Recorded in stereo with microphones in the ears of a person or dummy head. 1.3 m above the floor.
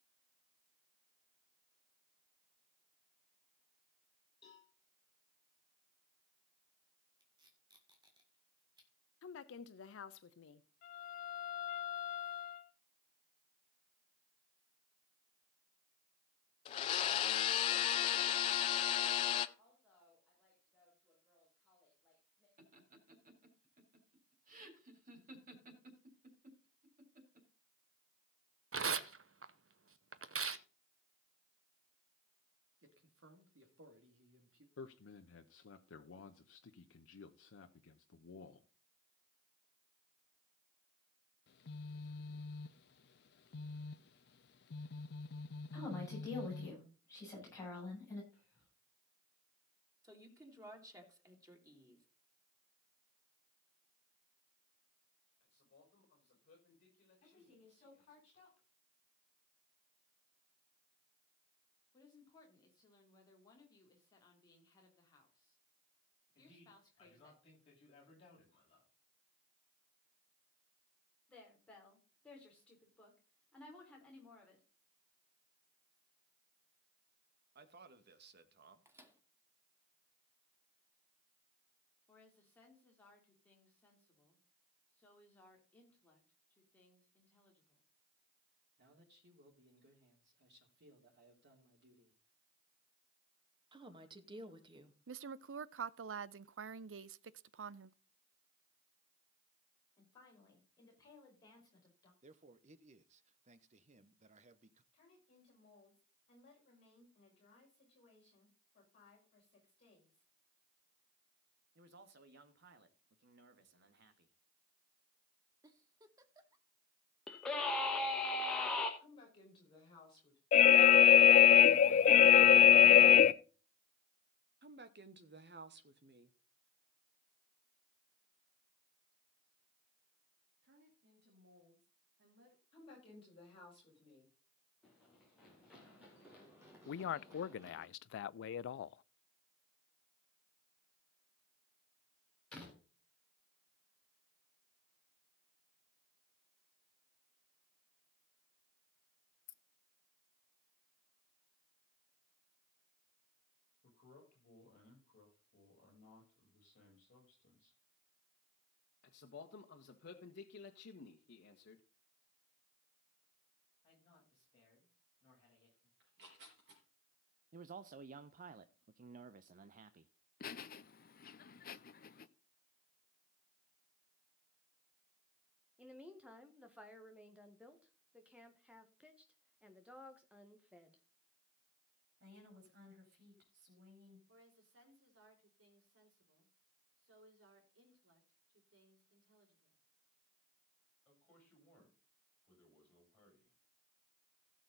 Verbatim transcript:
Come back into the house with me. It confirmed the authority he imputed. First men had slapped their wads of sticky congealed sap against the wall. How am I to deal with you? She said to Carolyn in a... So you can draw checks at your ease. At the bottom of the perpendicular tube. Everything is so parched up. What is important is to learn whether one of you is set on being head of the house. If Indeed, your spouse craves I do not it. think that you ever doubted my love. There, Belle. There's your stupid book, and I won't have any more of it. I thought of this, said Tom. For as the senses are to things sensible, so is our intellect to things intelligible. Now that she will be in good hands, I shall feel that I have done my duty. How am I to deal with you? Mister McClure caught the lad's inquiring gaze fixed upon him. And finally, in the pale advancement of Doctor Therefore it is, thanks to him, that I have become... Turn it into molds and let it remain in a dry situation for five or six days. There was also a young pilot, looking nervous and unhappy. Come back into the house with... Come back into the house with me. Turn it into molds and let it... Come back into the house with me. We aren't organized that way at all. The corruptible and incorruptible are not of the same substance. At the bottom of the perpendicular chimney, he answered. I had not despaired, nor had I yet... There was also a young pilot, looking nervous and unhappy. In the meantime, the fire remained unbuilt, the camp half-pitched, and the dogs unfed. Diana was on her feet, swaying. For as the senses are to things sensible, so is our intellect to things intelligible. Of course you weren't, for there was no party.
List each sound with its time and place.
4.4 s a cowbell: 25° left (ahead or behind), 9.5 m
7.2 s tape being pulled: 30° right (ahead or behind), 1.6 m
9.2 s a woman speaking: 80° left, 0.8 m
10.8 s a violin: 45° left (ahead or behind), 1.8 m
16.6 s a blender: 45° left (ahead or behind), 1.0 m
19.6 s a woman speaking: centre (ahead or behind), 6 m
22.6 s laughter: 45° right (ahead or behind), 3.5 m
28.7 s tearing paper: 70° right (ahead or behind), 0.6 m
32.8 s a man speaking: 80° right, 3 m
34.8 s a man speaking: 75° left (ahead or behind), 1.1 m
41.5 s a phone buzzing: 60° left (ahead or behind), 0.9 m
45.7 s a woman speaking: 15° left (ahead or behind), 7.5 m
48.3 s whispering: 15° left (ahead or behind), 6.5 m
50.0 s a woman speaking: 15° right (ahead or behind), 3.5 m
55.4 s a man speaking: 45° left (ahead or behind), 6 m
57.2 s a woman speaking: 35° left (ahead or behind), 8.5 m
61.9 s a woman speaking: 20° left (ahead or behind), 3.5 m
66.3 s a man speaking: 30° left (ahead or behind), 8.5 m
71.3 s a woman speaking: centre (ahead or behind), 5 m
77.5 s a man speaking: 55° right (ahead or behind), 1.5 m
78.8 s a microwave: 10° right (ahead or behind), 1.6 m
82.1 s a woman speaking: 5° left (ahead or behind), 3.5 m
88.8 s a man speaking: 65° right (ahead or behind), 3.5 m
93.7 s a woman speaking: 20° right (ahead or behind), 2 m
95.1 s a woman speaking: 75° right (ahead or behind), 0.6 m
100.0 s a woman speaking: 20° left (ahead or behind), 5 m
102.2 s a man speaking: 35° right (ahead or behind), 0.8 m
104.9 s a woman speaking: 35° left (ahead or behind), 6.5 m
111.8 s a man speaking: 70° right (ahead or behind), 1.6 m
115.6 s a giggle: 15° right (ahead or behind), 1.3 m
117.3 s a scream: centre (ahead or behind), 1.4 m
119.0 s a woman speaking: 25° left (ahead or behind), 5 m
120.5 s an alarm: 40° left (ahead or behind), 0.6 m
124.6 s a woman speaking: 55° right (ahead or behind), 0.9 m
130.6 s a woman speaking: 65° right (ahead or behind), 2.5 m
132.7 s a woman speaking: 30° left (ahead or behind), 8.5 m
134.8 s running footsteps: centre (ahead or behind), 4.5 m; by 137.8 s 20° right (ahead or behind), 3.5 m
136.8 s a man speaking: 80° left, 0.5 m
142.5 s a door slam: centre (ahead or behind), 4 m
149.5 s keys jangling: 60° left (ahead or behind), 0.7 m
153.8 s a man speaking: 45° left (ahead or behind), 8.5 m
159.0 s a man speaking: 75° left (ahead or behind), 1.4 m
163.8 s a man speaking: 25° left (ahead or behind), 8.5 m
166.0 s tearing paper: 70° right (ahead or behind), 4.5 m
167.5 s a man speaking: 45° right (ahead or behind), 0.6 m
170.4 s laughter: 40° left (ahead or behind), 0.8 m
175.8 s a woman speaking: 15° right (ahead or behind), 1.4 m
182.2 s a woman speaking: 65° right (ahead or behind), 4.5 m
184.3 s a woman speaking: 80° right, 4.5 m
191.1 s a man speaking: 5° left (ahead or behind), 8 m